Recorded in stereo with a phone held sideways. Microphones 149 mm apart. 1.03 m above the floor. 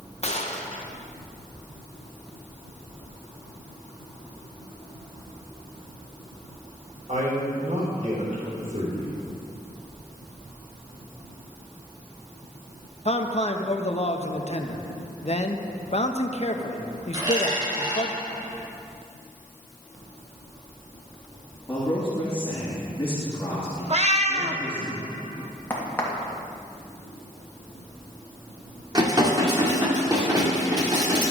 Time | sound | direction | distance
0.2 | a gunshot | 45° left (ahead or behind) | 0.8 m
7.1 | a man speaking | 55° right (ahead or behind) | 3.5 m
13.1 | a man speaking | 50° left (ahead or behind) | 0.8 m
17.1 | a dropped coin | 30° right (ahead or behind) | 3.5 m
21.7 | a man speaking | 15° left (ahead or behind) | 2 m
23.9 | a cat meowing | 45° right (ahead or behind) | 0.8 m
25.7 | a crack | 15° left (ahead or behind) | 1.7 m
28.9 | dishes clattering | 30° right (ahead or behind) | 1.7 m